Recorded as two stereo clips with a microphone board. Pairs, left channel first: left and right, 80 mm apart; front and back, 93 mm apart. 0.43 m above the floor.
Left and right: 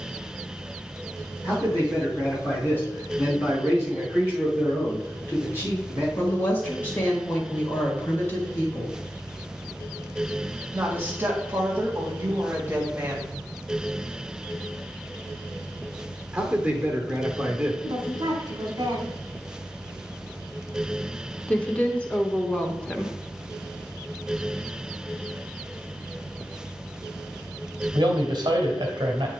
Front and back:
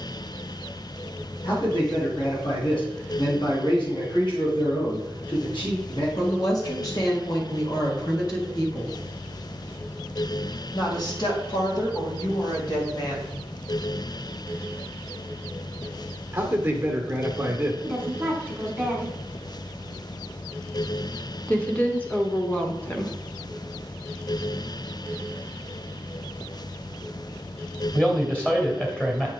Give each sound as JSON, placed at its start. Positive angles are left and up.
{"t": 1.4, "sound": "a man speaking", "azimuth_deg": 25, "distance_m": 3.5}
{"t": 6.2, "sound": "a woman speaking", "azimuth_deg": 30, "distance_m": 2.0}
{"t": 10.7, "sound": "a woman speaking", "azimuth_deg": -30, "distance_m": 2.0}
{"t": 16.3, "sound": "a man speaking", "azimuth_deg": -135, "distance_m": 1.2}
{"t": 17.8, "sound": "a woman speaking", "azimuth_deg": -105, "distance_m": 1.4}
{"t": 21.5, "sound": "a woman speaking", "azimuth_deg": 40, "distance_m": 1.0}
{"t": 27.9, "sound": "a man speaking", "azimuth_deg": -75, "distance_m": 2.0}